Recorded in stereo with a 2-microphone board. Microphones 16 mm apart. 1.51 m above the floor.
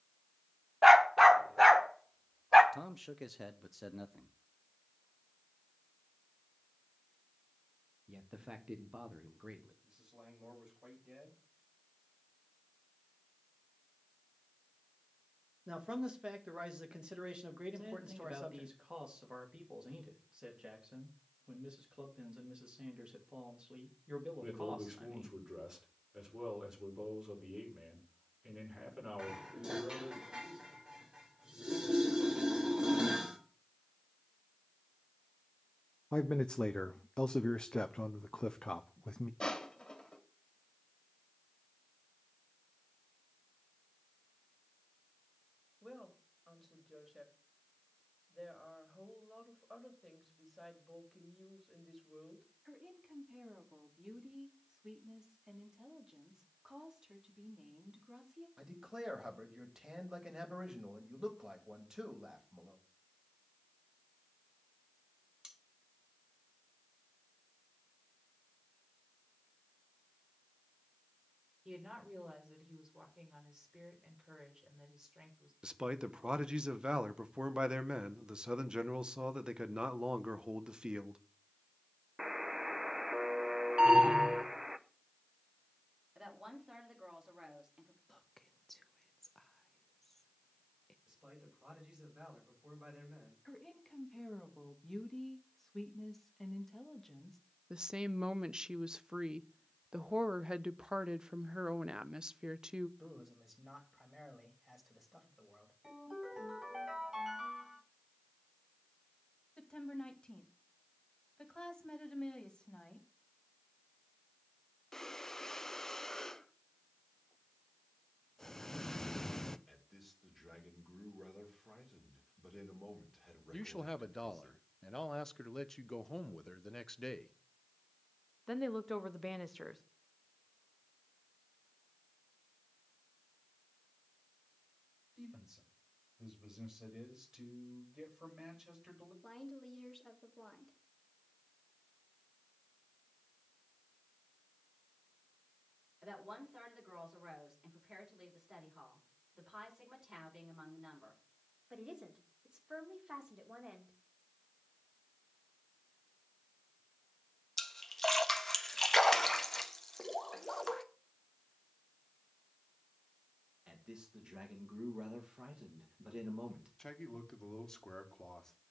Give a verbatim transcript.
Tom shook his head but said nothing. Yet the fact didn't bother him greatly. Missus Langmore was quite dead? Now from this fact arises a consideration of great importance to our subject. These costs of our peoples, ain't it? Said Jackson, when Missus Clubpins and Missus Sanders had fallen asleep. Your bill of costs, I mean. Wounds were dressed, as well as were those of the ape-man, and in half an hour we were rather... Five minutes later, Elsevier stepped onto the cliff top with me. Well, answered Joseph, there are a whole lot of other things beside balky mules in this world. Her incomparable beauty, sweetness, and intelligence caused her to be named Graciela. I declare, Hubbard, you're tanned like an aboriginal, and you look like one too, laughed Malone. He had not realized that he was walking on his spirit and courage, and that his strength was... Despite the prodigies of valor performed by their men, the Southern generals saw that they could not longer hold the field. About one-third of the girls arose and... Look into its eyes. Despite the prodigies of valor performed by their men... Her incomparable beauty, sweetness, and intelligence... The same moment she was free, the horror had departed from her own atmosphere too. Dualism is not primarily as to the stuff of the world. September nineteenth. The class met at Amelia's tonight. At this the dragon grew rather frightened, but in a moment had recollected. You shall have a dollar, and I'll ask her to let you go home with her the next day. Then they looked over the banisters. Stevenson, whose business it is to get from Manchester to... Blind leaders of the blind. About one-third of the girls arose and prepared to leave the study hall, the Pi Sigma Tau being among the number. But it isn't. It's firmly fastened at one end. At this the dragon grew rather frightened, but in a moment... Shaggy looked at the little square of cloth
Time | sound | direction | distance
0.8 | a dog barking | 20° right (ahead or behind) | 1.4 m
2.7 | a man speaking | centre (ahead or behind) | 0.6 m
8.1 | a man speaking | 75° right (ahead or behind) | 0.9 m
9.8 | a man speaking | 65° right (ahead or behind) | 6 m
15.7 | a man speaking | 85° right | 1.8 m
17.8 | a man speaking | 85° right | 2.5 m
24.4 | a man speaking | 45° right (ahead or behind) | 5.5 m
29.2 | dishes clattering | 65° right (ahead or behind) | 3.5 m
36.1 | a man speaking | 75° left (ahead or behind) | 0.6 m
39.4 | crushing | 65° left (ahead or behind) | 2 m
45.8 | a woman speaking | 5° right (ahead or behind) | 2.5 m
52.6 | a woman speaking | 50° right (ahead or behind) | 3 m
58.6 | a man speaking | 45° right (ahead or behind) | 2.5 m
65.4 | cutlery clinking | 40° right (ahead or behind) | 2 m
71.7 | a woman speaking | 55° right (ahead or behind) | 4.5 m
75.6 | a man speaking | 70° right (ahead or behind) | 0.8 m
82.2 | a buzzer | 20° right (ahead or behind) | 0.8 m
83.8 | an alarm | 80° right | 1.0 m
86.2 | a woman speaking | 40° right (ahead or behind) | 2.5 m
88.1 | whispering | 20° left (ahead or behind) | 1.0 m
91.1 | a man speaking | 70° right (ahead or behind) | 6.5 m
93.5 | a woman speaking | 15° left (ahead or behind) | 1.8 m
97.7 | a woman speaking | 55° right (ahead or behind) | 0.5 m
103.0 | a man speaking | 15° right (ahead or behind) | 2.5 m
105.8 | a ringtone | 45° right (ahead or behind) | 7 m
109.6 | a woman speaking | 80° left | 2 m
114.9 | breathing | 30° left (ahead or behind) | 0.5 m
119.7 | a man speaking | 5° right (ahead or behind) | 2.5 m
123.5 | a man speaking | 30° left (ahead or behind) | 0.6 m
128.5 | a woman speaking | 5° left (ahead or behind) | 0.8 m
135.2 | a man speaking | 40° right (ahead or behind) | 5.5 m
139.2 | a woman speaking | 20° left (ahead or behind) | 1.9 m
146.0 | a woman speaking | 45° right (ahead or behind) | 6 m
151.7 | a woman speaking | 60° right (ahead or behind) | 2.5 m
157.6 | a splash | 20° left (ahead or behind) | 1.1 m
163.7 | a man speaking | 65° right (ahead or behind) | 1.9 m
166.8 | a man speaking | 40° left (ahead or behind) | 1.7 m